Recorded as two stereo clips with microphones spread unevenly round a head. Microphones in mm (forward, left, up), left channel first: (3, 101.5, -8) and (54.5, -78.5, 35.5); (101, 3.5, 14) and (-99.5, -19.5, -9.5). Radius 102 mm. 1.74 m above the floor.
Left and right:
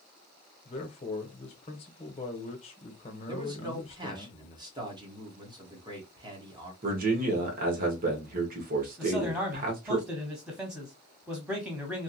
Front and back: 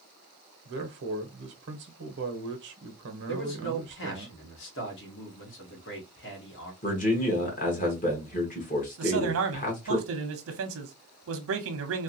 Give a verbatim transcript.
Therefore, this principle by which we primarily There was no understand passion in the stodgy movements of the great petty opera. Virginia, as has been heretofore stated, the Southern Army, posted in its defenses, was breaking the ring of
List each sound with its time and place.
0.7 s a man speaking: 175° left, 0.8 m
3.3 s a man speaking: 15° right, 1.4 m
6.8 s a man speaking: 40° right, 1.4 m
9.0 s a man speaking: 155° right, 0.7 m